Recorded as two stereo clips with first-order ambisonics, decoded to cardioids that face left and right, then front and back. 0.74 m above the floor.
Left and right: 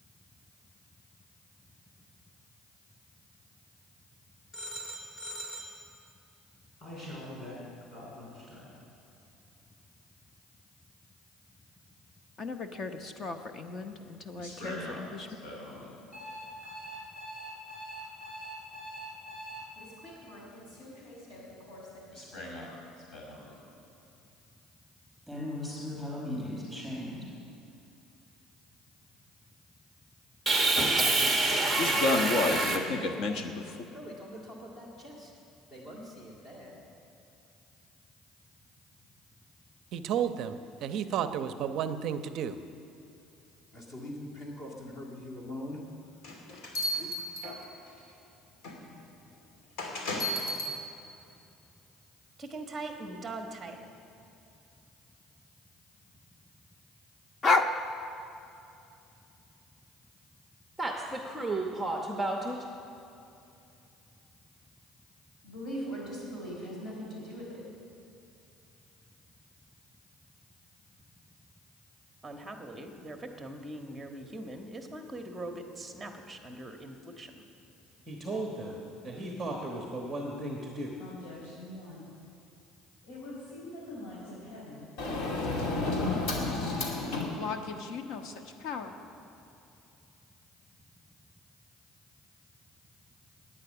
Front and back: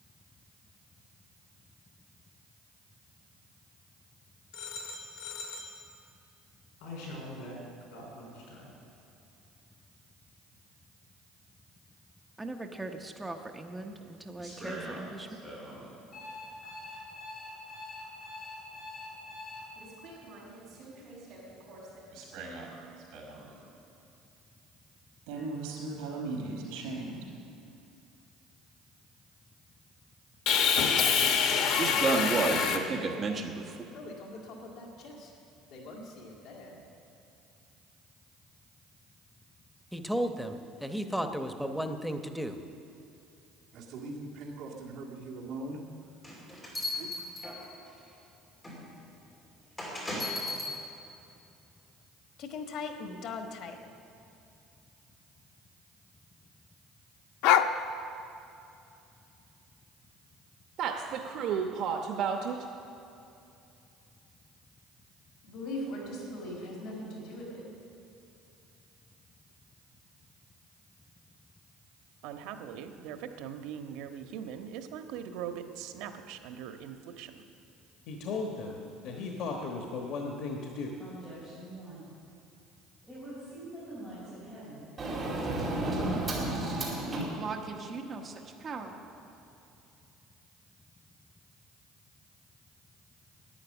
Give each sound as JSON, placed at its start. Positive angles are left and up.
{"t": 4.5, "sound": "a phone ringing", "azimuth_deg": 15, "distance_m": 1.6}
{"t": 6.8, "sound": "a man speaking", "azimuth_deg": 20, "distance_m": 6.5}
{"t": 12.4, "sound": "a woman speaking", "azimuth_deg": 100, "distance_m": 0.7}
{"t": 14.4, "sound": "a man speaking", "azimuth_deg": 85, "distance_m": 6.0}
{"t": 16.1, "sound": "an alarm clock", "azimuth_deg": 55, "distance_m": 5.5}
{"t": 19.8, "sound": "a woman speaking", "azimuth_deg": 125, "distance_m": 5.0}
{"t": 22.1, "sound": "a man speaking", "azimuth_deg": 140, "distance_m": 5.5}
{"t": 25.3, "sound": "a woman speaking", "azimuth_deg": 180, "distance_m": 4.5}
{"t": 30.5, "sound": "sawing", "azimuth_deg": -5, "distance_m": 1.1}
{"t": 31.8, "sound": "a man speaking", "azimuth_deg": 120, "distance_m": 1.2}
{"t": 33.9, "sound": "a man speaking", "azimuth_deg": 20, "distance_m": 2.0}
{"t": 39.9, "sound": "a man speaking", "azimuth_deg": -85, "distance_m": 0.6}
{"t": 43.7, "sound": "a man speaking", "azimuth_deg": 145, "distance_m": 1.9}
{"t": 46.2, "sound": "a bell", "azimuth_deg": 75, "distance_m": 2.5}
{"t": 52.4, "sound": "a woman speaking", "azimuth_deg": -15, "distance_m": 1.3}
{"t": 57.4, "sound": "a dog barking", "azimuth_deg": 20, "distance_m": 0.5}
{"t": 60.8, "sound": "a woman speaking", "azimuth_deg": -175, "distance_m": 0.8}
{"t": 65.4, "sound": "a woman speaking", "azimuth_deg": 30, "distance_m": 4.5}
{"t": 72.2, "sound": "a woman speaking", "azimuth_deg": -170, "distance_m": 1.0}
{"t": 78.1, "sound": "a man speaking", "azimuth_deg": -15, "distance_m": 1.1}
{"t": 81.0, "sound": "a woman speaking", "azimuth_deg": 80, "distance_m": 4.5}
{"t": 85.0, "sound": "a sliding door", "azimuth_deg": 105, "distance_m": 2.5}
{"t": 87.3, "sound": "a woman speaking", "azimuth_deg": 115, "distance_m": 1.1}